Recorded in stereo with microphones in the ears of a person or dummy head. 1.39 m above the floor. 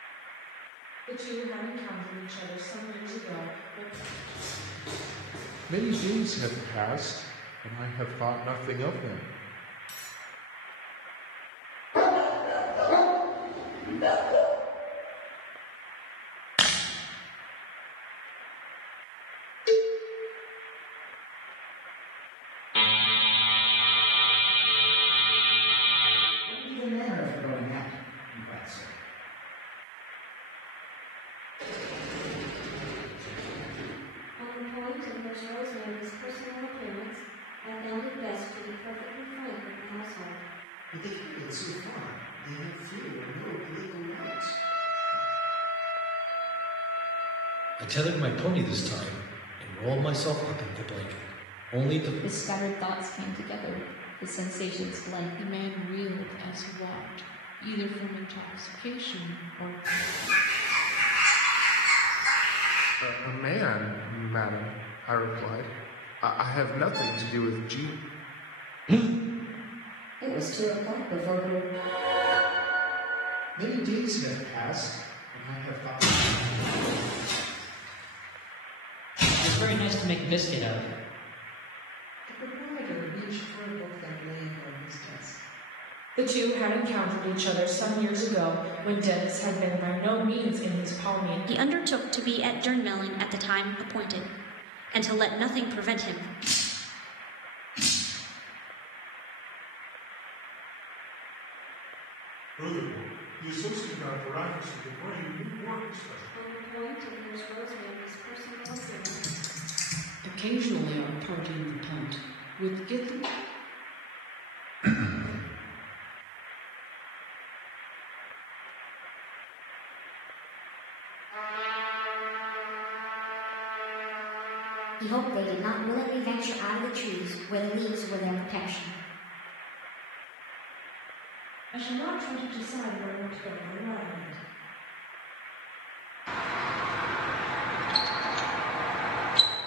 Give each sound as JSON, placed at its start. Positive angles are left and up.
{"t": 1.1, "sound": "a woman speaking", "side_deg": 10, "distance_m": 1.5}
{"t": 3.9, "sound": "footsteps", "side_deg": 40, "distance_m": 1.8}
{"t": 5.7, "sound": "a man speaking", "side_deg": -30, "distance_m": 0.5}
{"t": 9.9, "sound": "a dropped coin", "side_deg": 60, "distance_m": 2.0}
{"t": 11.9, "sound": "a dog barking", "side_deg": 40, "distance_m": 1.5}
{"t": 16.6, "sound": "a camera shutter", "side_deg": 5, "distance_m": 0.8}
{"t": 19.7, "sound": "a cowbell", "side_deg": 60, "distance_m": 1.2}
{"t": 22.8, "sound": "a buzzer", "side_deg": 35, "distance_m": 1.8}
{"t": 26.5, "sound": "a man speaking", "side_deg": 75, "distance_m": 3.0}
{"t": 31.6, "sound": "a sliding door", "side_deg": -70, "distance_m": 2.0}
{"t": 34.4, "sound": "a woman speaking", "side_deg": -20, "distance_m": 3.0}
{"t": 40.9, "sound": "a man speaking", "side_deg": 40, "distance_m": 1.5}
{"t": 44.2, "sound": "a trumpet", "side_deg": 5, "distance_m": 2.5}
{"t": 47.8, "sound": "a man speaking", "side_deg": 0, "distance_m": 1.2}
{"t": 52.2, "sound": "a woman speaking", "side_deg": 25, "distance_m": 0.6}
{"t": 55.4, "sound": "a woman speaking", "side_deg": 55, "distance_m": 0.9}
{"t": 59.9, "sound": "a bird", "side_deg": 65, "distance_m": 2.0}
{"t": 63.0, "sound": "a man speaking", "side_deg": 55, "distance_m": 0.5}
{"t": 66.9, "sound": "a violin", "side_deg": -20, "distance_m": 0.9}
{"t": 68.9, "sound": "breathing", "side_deg": -10, "distance_m": 0.7}
{"t": 70.2, "sound": "a woman speaking", "side_deg": -20, "distance_m": 1.2}
{"t": 71.7, "sound": "a whoosh", "side_deg": -70, "distance_m": 3.0}
{"t": 73.6, "sound": "a man speaking", "side_deg": -85, "distance_m": 2.0}
{"t": 76.0, "sound": "a splash", "side_deg": 90, "distance_m": 3.0}
{"t": 79.4, "sound": "a man speaking", "side_deg": 40, "distance_m": 1.0}
{"t": 82.3, "sound": "a woman speaking", "side_deg": 85, "distance_m": 2.0}
{"t": 86.2, "sound": "a woman speaking", "side_deg": -40, "distance_m": 1.1}
{"t": 91.5, "sound": "a woman speaking", "side_deg": -60, "distance_m": 0.6}
{"t": 96.4, "sound": "dripping", "side_deg": 10, "distance_m": 0.9}
{"t": 102.6, "sound": "a man speaking", "side_deg": 15, "distance_m": 2.0}
{"t": 106.3, "sound": "a woman speaking", "side_deg": 70, "distance_m": 1.6}
{"t": 108.7, "sound": "typing on a keyboard", "side_deg": 50, "distance_m": 1.2}
{"t": 110.2, "sound": "a woman speaking", "side_deg": -55, "distance_m": 1.1}
{"t": 113.2, "sound": "a snare drum", "side_deg": 35, "distance_m": 2.0}
{"t": 114.8, "sound": "throat clearing", "side_deg": -45, "distance_m": 0.7}
{"t": 121.3, "sound": "a trumpet", "side_deg": 10, "distance_m": 2.5}
{"t": 125.0, "sound": "a woman speaking", "side_deg": 45, "distance_m": 1.0}
{"t": 131.7, "sound": "a woman speaking", "side_deg": 5, "distance_m": 2.0}
{"t": 136.3, "sound": "a doorbell", "side_deg": 5, "distance_m": 0.8}